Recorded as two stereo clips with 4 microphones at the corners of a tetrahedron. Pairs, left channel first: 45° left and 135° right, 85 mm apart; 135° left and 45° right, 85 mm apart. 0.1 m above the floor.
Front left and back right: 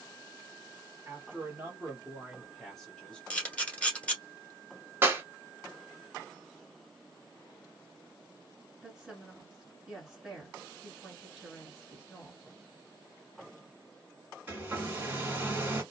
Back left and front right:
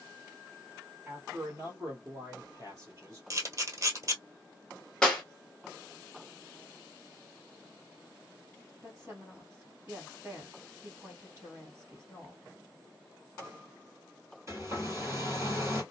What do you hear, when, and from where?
1.1 s a man speaking: 95° right, 1.7 m; by 3.2 s 30° right, 1.6 m
3.3 s a camera shutter: 25° right, 1.3 m
5.0 s a clap: 150° right, 1.3 m
8.8 s a woman speaking: 60° right, 1.8 m
14.5 s a hair dryer: 75° right, 2 m